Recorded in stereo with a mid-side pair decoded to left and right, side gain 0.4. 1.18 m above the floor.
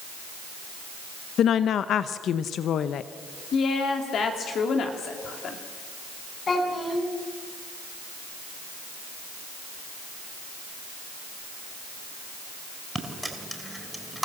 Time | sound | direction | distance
1.4 | a woman speaking | 70° left | 0.7 m
3.5 | a woman speaking | 65° left | 2.5 m
6.5 | a child speaking | 40° left | 5.5 m
12.9 | a dropped coin | straight ahead | 5 m